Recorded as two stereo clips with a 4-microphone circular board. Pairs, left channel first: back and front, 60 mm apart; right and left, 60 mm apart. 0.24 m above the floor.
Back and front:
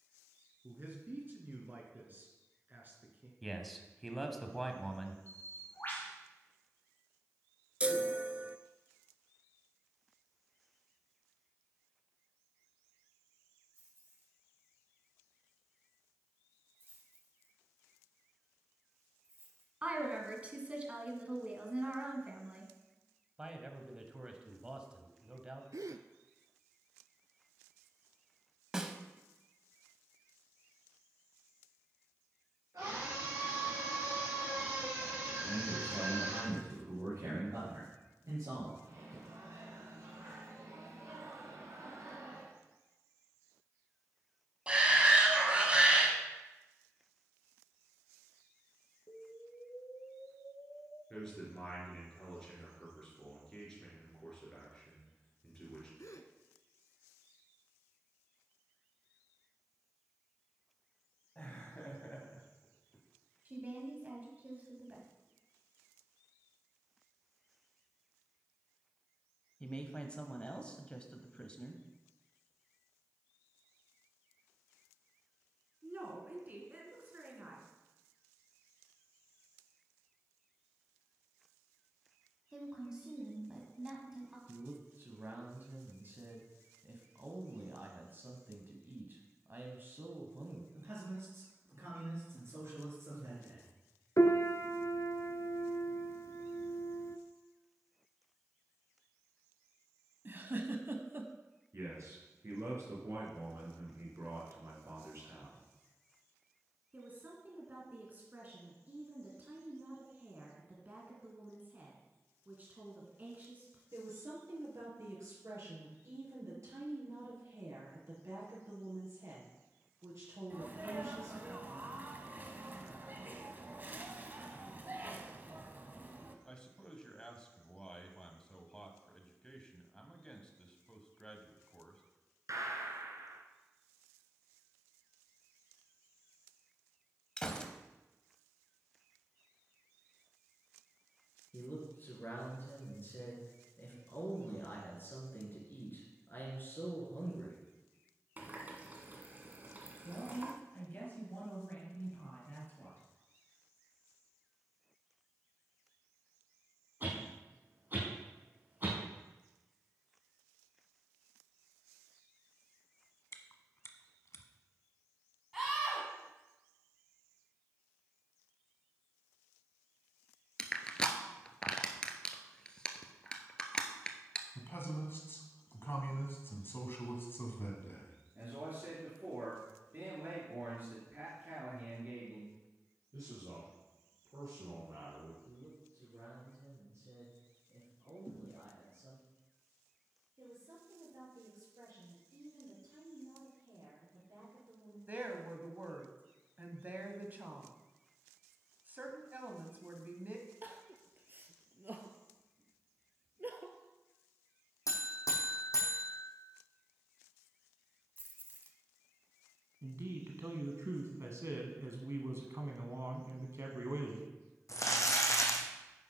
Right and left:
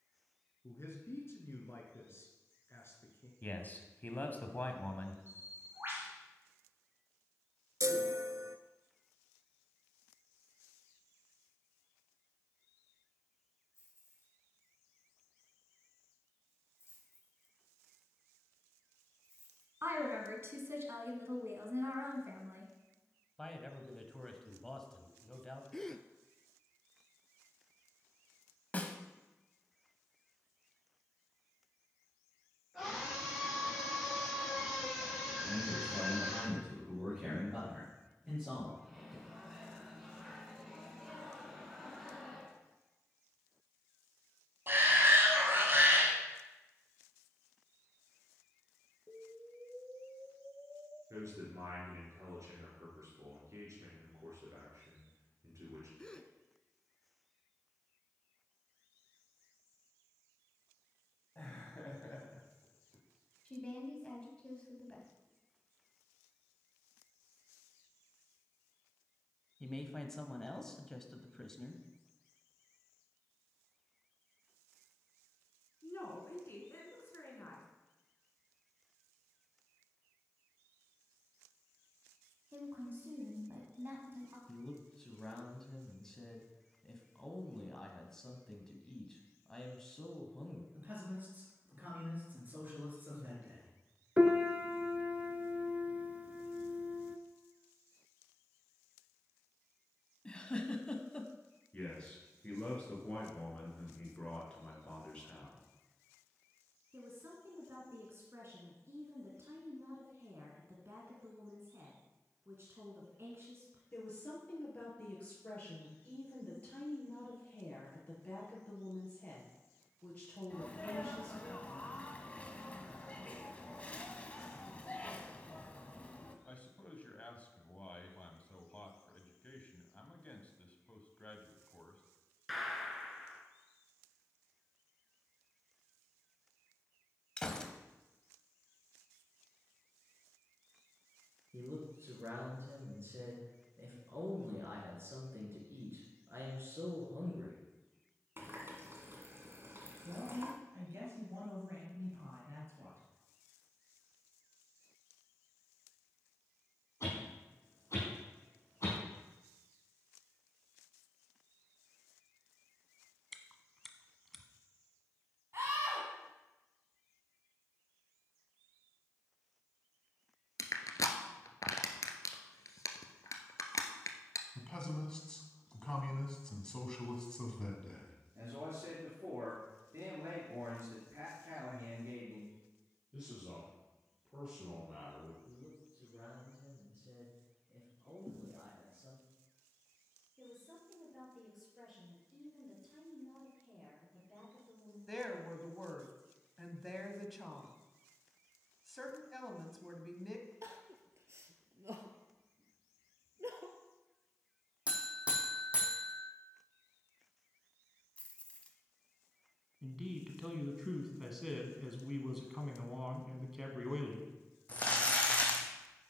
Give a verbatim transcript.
Who has beaten you like this? Asked the king. Yes, he loves the white woman. I remember two such elegant little whales in our own family. If I had ever been a tourist in Boston, no doubt. Who were carrying butter and salt. Those that mind an intelligent or purposeful engagement in a course of action into which she bandies adjectives with the best. He may find someone else, suggested the prisoner. No, indeed, it looks very nice. Him consumed, but not an up. He looked around him and said, "If only I had something to eat. I am so hungry." The pessimists, the communists, and socialists of that day. Yes, he loves the white woman whom he brought to my father's house. There was something about the expression, even the tiny knot of hair at the back of the woman's head, which told of anxious... There was something about the expression, even the tiny knot of hair at the back of the woman's head, which told of anxious... I suppose you're asking why, if I'm so hot for education, I'm against this postgraduate course. He looked around him and said, "If only I had something to eat. I am so hungry." Well, I guess you won over Anthony Pye, that's what. Pessimists, the communists, and socialists of that day. As I said before, them leghorns that Pat Callahan gave me. This is a personal matter. He looked around him and said, "If only I had something." There was something about the expression, even the tiny knot of hair at the back of the woman's... There were the words, and there the charm. Certain elements were to be mixed. No. Indeed, to tell you the truth, I said, as we was coming along in the cabriolet,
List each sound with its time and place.
0.6 s a man speaking: 50° right, 2.5 m
3.4 s a man speaking: 95° right, 1.3 m
5.3 s a bird: 130° left, 3 m
7.8 s a chime: 70° left, 0.6 m
13.7 s keys jangling: 50° right, 5 m
19.8 s a woman speaking: 65° left, 1.7 m
23.4 s a man speaking: 30° right, 1.2 m
25.7 s a gasp: 10° right, 0.6 m
28.7 s a snare drum: 70° right, 1.0 m
32.7 s a scream: 5° left, 4.5 m
35.4 s a man speaking: 10° left, 5 m
38.8 s a microwave: 5° left, 2.5 m
44.7 s a shout: 65° left, 1.6 m
49.1 s an explosion: 175° left, 2.5 m
51.1 s a man speaking: 100° left, 4.5 m
56.0 s a gasp: 165° right, 0.8 m
61.4 s laughter: 130° right, 1.9 m
63.5 s a woman speaking: 35° right, 1.5 m
69.6 s a woman speaking: 155° right, 0.9 m
75.8 s a woman speaking: 50° right, 3.5 m
82.5 s a woman speaking: 75° left, 1.7 m
84.5 s a man speaking: 15° right, 1.3 m
90.7 s a man speaking: 35° left, 4.5 m
94.2 s a piano: 150° left, 0.8 m
100.2 s a giggle: 25° right, 1.0 m
101.7 s a man speaking: 20° right, 4 m
106.9 s a woman speaking: 55° left, 2 m
113.9 s a woman speaking: 25° right, 5.5 m
120.5 s a sneeze: 35° right, 1.3 m
126.5 s a man speaking: 120° right, 1.5 m
132.5 s a gunshot: 5° left, 1.4 m
137.4 s a gunshot: 135° right, 1.0 m
141.5 s a man speaking: 130° left, 4 m
148.4 s a running tap: 55° left, 1.6 m
150.0 s a woman speaking: 125° left, 5 m
157.0 s a whoosh: 50° right, 5 m
163.3 s chewing: straight behind, 0.9 m
165.5 s a scream: 85° left, 2 m
170.6 s crushing: 105° right, 1.0 m
174.6 s a man speaking: 160° right, 2 m
178.3 s a man speaking: 55° left, 4 m
183.1 s a man speaking: 20° left, 5 m
185.4 s a man speaking: 25° left, 4.5 m
188.3 s a thud: 130° left, 2 m
190.4 s a woman speaking: straight ahead, 5.5 m
195.1 s a woman speaking: straight ahead, 1.5 m
200.6 s crying: 55° left, 1.2 m
204.9 s a buzzer: 160° left, 2 m
208.2 s keys jangling: 30° right, 1.1 m
209.8 s a man speaking: 5° left, 1.6 m
214.7 s crumpling: 155° right, 1.8 m